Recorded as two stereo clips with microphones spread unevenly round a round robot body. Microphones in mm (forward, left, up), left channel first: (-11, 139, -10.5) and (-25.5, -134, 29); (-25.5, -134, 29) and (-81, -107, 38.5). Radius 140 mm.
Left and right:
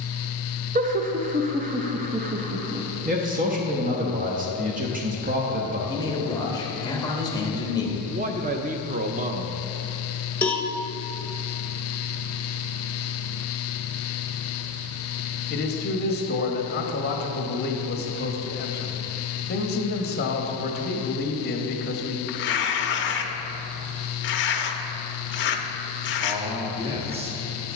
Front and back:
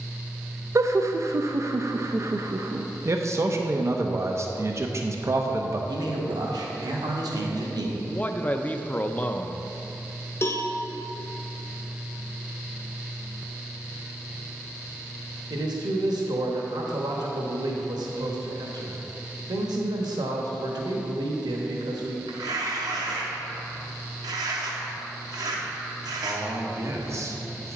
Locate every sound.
0.8 s laughter: 160° right, 0.6 m
3.0 s a man speaking: 155° right, 0.8 m
5.9 s a man speaking: 160° left, 1.6 m
8.1 s a man speaking: 40° right, 0.5 m
10.4 s a cowbell: 10° left, 0.6 m
15.5 s a man speaking: 140° left, 1.1 m
22.3 s tearing paper: 140° left, 0.7 m
26.2 s a man speaking: 165° right, 1.5 m